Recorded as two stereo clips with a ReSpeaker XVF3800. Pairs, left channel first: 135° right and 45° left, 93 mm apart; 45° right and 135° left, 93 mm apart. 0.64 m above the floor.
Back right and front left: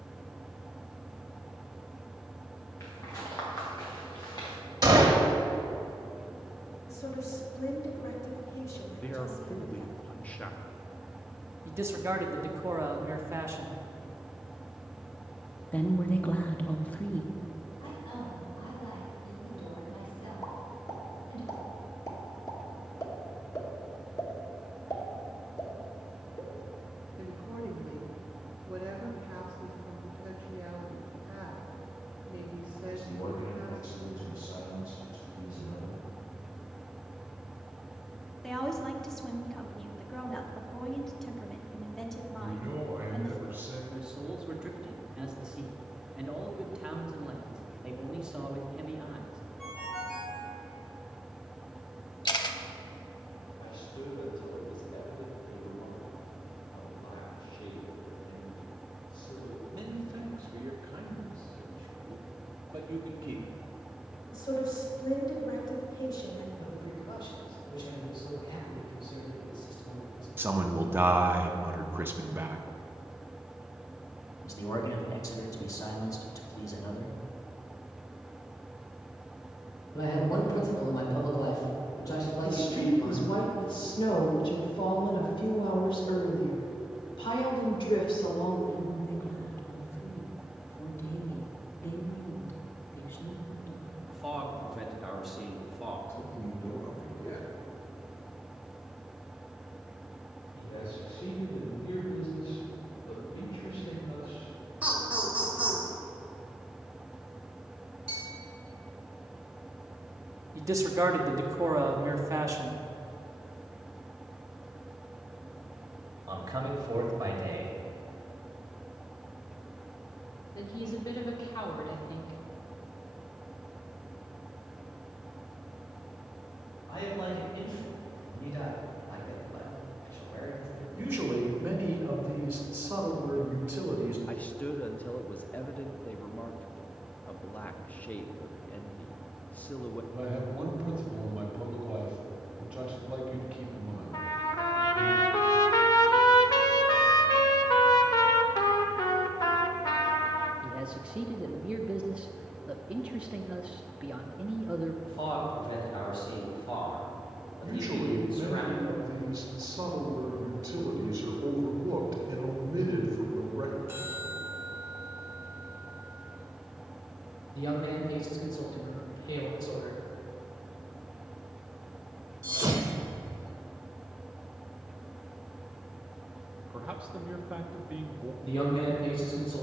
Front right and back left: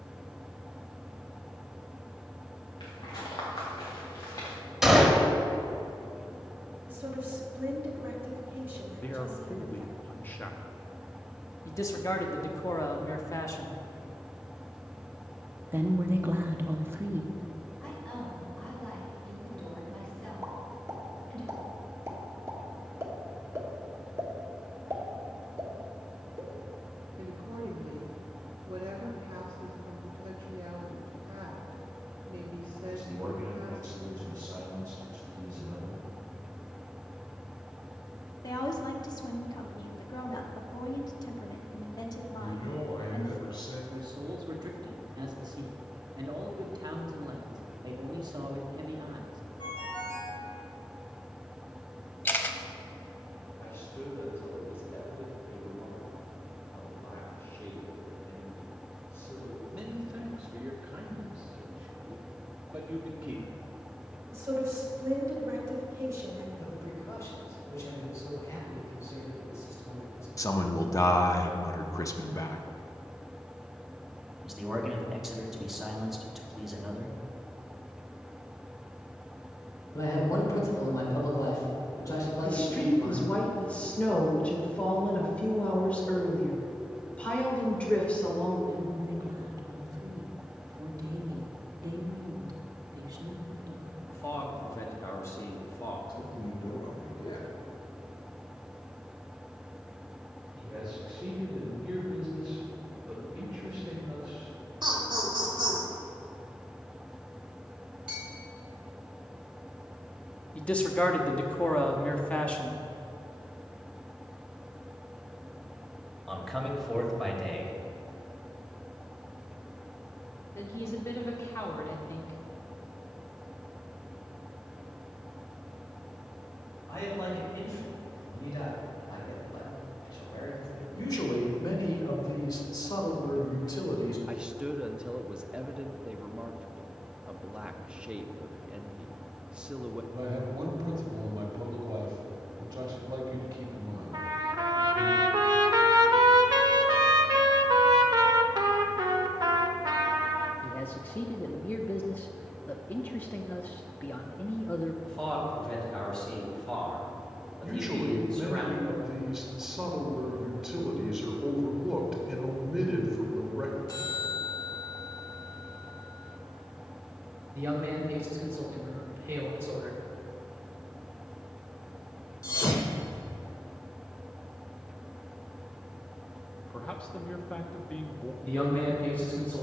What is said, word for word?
So the splendid rectification. They are wholly unshackled. You disregarded the decora of mere fashion. Then were they glad, all three. I know, I like Theodore myself. Accordingly, whatever passes from potentiality to path may be said to be in silence is inevitable. They always like to swim in company with a grown-up of buoyant temperament and inventive mind. No, I never said their souls were drifting as the sea, and all good towns and lands they only saw with heavy eyes. I stood until it was evident to the moment a black shade within me. So many thanks for your kindness, but you continue. A sort of splendid rectification and the precautions which have been so happily considered in the system. Someone will die, muttered Crispin back. Is the organ of Exeter to be silenced to please another? But I had one principle in my public life, which I should like to street was white with snow which had fallen a few hours earlier, piled in drifts along the fog prevented our seeing the fog. He has succeeded in the near business of interesting us. You disregarded the decora of mere fashion. On coming forth by day. Then he's a bit of a coward, I think. I am like an infant. Need I? I get wet. I shall wear it. Usually, many of these subtler utilities. I stood until it was evident they remarked me, a black shape of envy, silhouette. But I have one principle in my public life, which I should like you to keep in mind. He has succeeded in the mere business of interesting us beyond any other. Fog prevented our seeing far. Usually, many of these subtler utilities are overlooked and omitted from the record. The young man paced his consulting room, pale and disordered. Perhaps the mere fact of being born. The young man paced his consulting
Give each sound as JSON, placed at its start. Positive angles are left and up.
{"t": 2.8, "sound": "footsteps", "azimuth_deg": -75, "distance_m": 3.0}
{"t": 4.8, "sound": "a gunshot", "azimuth_deg": 50, "distance_m": 1.3}
{"t": 6.9, "sound": "a woman speaking", "azimuth_deg": -165, "distance_m": 1.4}
{"t": 9.0, "sound": "a man speaking", "azimuth_deg": -85, "distance_m": 0.7}
{"t": 11.7, "sound": "a man speaking", "azimuth_deg": -5, "distance_m": 0.9}
{"t": 15.7, "sound": "a woman speaking", "azimuth_deg": 170, "distance_m": 0.7}
{"t": 17.8, "sound": "a woman speaking", "azimuth_deg": -125, "distance_m": 3.5}
{"t": 20.4, "sound": "a pop", "azimuth_deg": -175, "distance_m": 1.3}
{"t": 27.1, "sound": "a woman speaking", "azimuth_deg": 110, "distance_m": 1.2}
{"t": 32.9, "sound": "a man speaking", "azimuth_deg": -165, "distance_m": 2.5}
{"t": 38.4, "sound": "a woman speaking", "azimuth_deg": -50, "distance_m": 1.0}
{"t": 42.4, "sound": "a man speaking", "azimuth_deg": -20, "distance_m": 2.0}
{"t": 43.9, "sound": "a man speaking", "azimuth_deg": 125, "distance_m": 1.2}
{"t": 49.6, "sound": "a ringtone", "azimuth_deg": -40, "distance_m": 3.5}
{"t": 52.2, "sound": "a camera shutter", "azimuth_deg": -110, "distance_m": 0.7}
{"t": 53.6, "sound": "a man speaking", "azimuth_deg": -105, "distance_m": 3.0}
{"t": 59.6, "sound": "a man speaking", "azimuth_deg": 80, "distance_m": 1.1}
{"t": 64.3, "sound": "a woman speaking", "azimuth_deg": -170, "distance_m": 2.5}
{"t": 66.6, "sound": "a man speaking", "azimuth_deg": -100, "distance_m": 3.5}
{"t": 70.4, "sound": "a man speaking", "azimuth_deg": -10, "distance_m": 0.7}
{"t": 74.4, "sound": "a man speaking", "azimuth_deg": -140, "distance_m": 1.3}
{"t": 79.9, "sound": "a man speaking", "azimuth_deg": -90, "distance_m": 3.0}
{"t": 82.4, "sound": "a woman speaking", "azimuth_deg": -120, "distance_m": 2.0}
{"t": 88.7, "sound": "a woman speaking", "azimuth_deg": 170, "distance_m": 1.3}
{"t": 94.1, "sound": "a man speaking", "azimuth_deg": -40, "distance_m": 1.2}
{"t": 96.1, "sound": "a man speaking", "azimuth_deg": -75, "distance_m": 2.5}
{"t": 100.5, "sound": "a man speaking", "azimuth_deg": -145, "distance_m": 1.9}
{"t": 104.8, "sound": "laughter", "azimuth_deg": 115, "distance_m": 1.7}
{"t": 108.1, "sound": "a bell", "azimuth_deg": -150, "distance_m": 3.5}
{"t": 110.5, "sound": "a man speaking", "azimuth_deg": 20, "distance_m": 0.9}
{"t": 116.3, "sound": "a man speaking", "azimuth_deg": 40, "distance_m": 1.4}
{"t": 120.5, "sound": "a woman speaking", "azimuth_deg": -100, "distance_m": 1.4}
{"t": 126.9, "sound": "a man speaking", "azimuth_deg": -100, "distance_m": 3.0}
{"t": 128.2, "sound": "a man speaking", "azimuth_deg": -75, "distance_m": 2.0}
{"t": 130.9, "sound": "a man speaking", "azimuth_deg": -20, "distance_m": 1.7}
{"t": 134.3, "sound": "a man speaking", "azimuth_deg": -170, "distance_m": 0.5}
{"t": 140.1, "sound": "a man speaking", "azimuth_deg": 120, "distance_m": 1.7}
{"t": 144.1, "sound": "a trumpet", "azimuth_deg": 180, "distance_m": 0.7}
{"t": 150.6, "sound": "a man speaking", "azimuth_deg": -15, "distance_m": 0.5}
{"t": 155.0, "sound": "a man speaking", "azimuth_deg": -125, "distance_m": 2.5}
{"t": 157.6, "sound": "a man speaking", "azimuth_deg": 55, "distance_m": 1.3}
{"t": 163.9, "sound": "a bell", "azimuth_deg": -15, "distance_m": 0.9}
{"t": 167.5, "sound": "a man speaking", "azimuth_deg": -165, "distance_m": 2.0}
{"t": 172.4, "sound": "a thud", "azimuth_deg": 0, "distance_m": 1.3}
{"t": 176.7, "sound": "a man speaking", "azimuth_deg": 5, "distance_m": 0.6}
{"t": 178.4, "sound": "a man speaking", "azimuth_deg": -115, "distance_m": 3.5}